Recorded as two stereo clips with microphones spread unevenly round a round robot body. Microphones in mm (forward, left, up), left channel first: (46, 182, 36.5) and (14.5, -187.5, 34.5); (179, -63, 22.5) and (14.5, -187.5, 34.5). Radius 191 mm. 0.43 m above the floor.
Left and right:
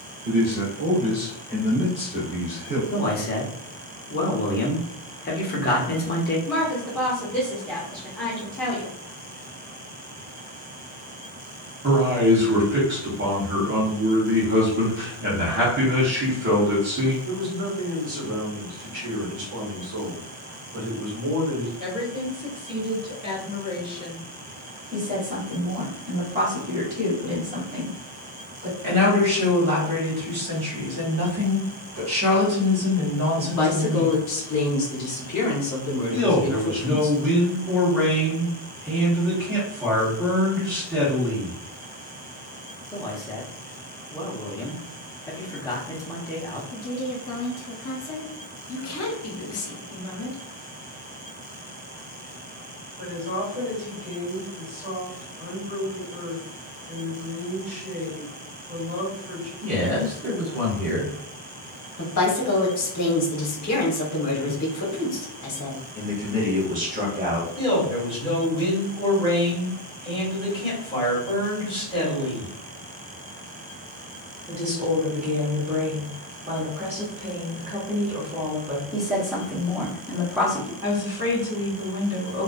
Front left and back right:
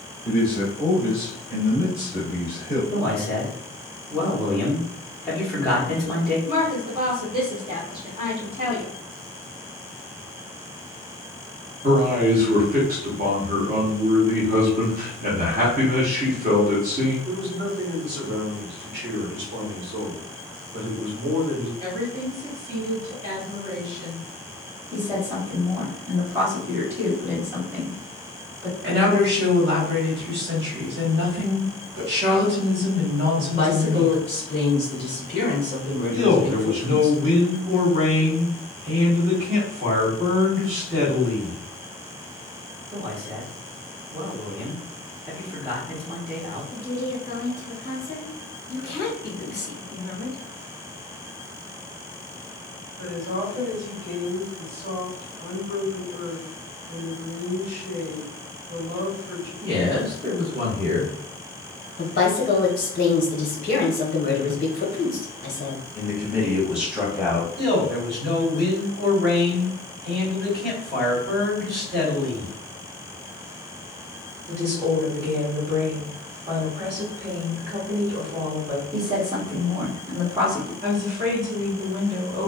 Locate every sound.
0.2 s a man speaking: 80° right, 1.6 m; by 2.8 s 115° left, 1.5 m
2.9 s a man speaking: 115° left, 0.8 m
6.5 s a woman speaking: 170° left, 0.8 m
11.8 s a man speaking: 130° right, 0.9 m
17.2 s a man speaking: 140° right, 1.2 m
21.8 s a woman speaking: 135° right, 1.7 m
24.9 s a woman speaking: 70° right, 1.4 m
28.8 s a woman speaking: 140° right, 1.5 m
33.4 s a woman speaking: 85° left, 1.1 m
36.1 s a man speaking: 160° right, 1.3 m
42.9 s a man speaking: 150° left, 0.7 m
46.7 s a woman speaking: 85° left, 0.9 m
48.7 s a woman speaking: 105° left, 0.9 m
53.0 s a woman speaking: 155° right, 1.8 m
59.6 s a man speaking: 145° right, 1.9 m
62.0 s a woman speaking: 60° left, 1.0 m
66.0 s a man speaking: 55° right, 1.2 m
67.6 s a man speaking: 160° left, 1.8 m
74.5 s a woman speaking: 160° right, 1.1 m
78.9 s a woman speaking: straight behind, 0.8 m
80.8 s a woman speaking: 150° right, 1.2 m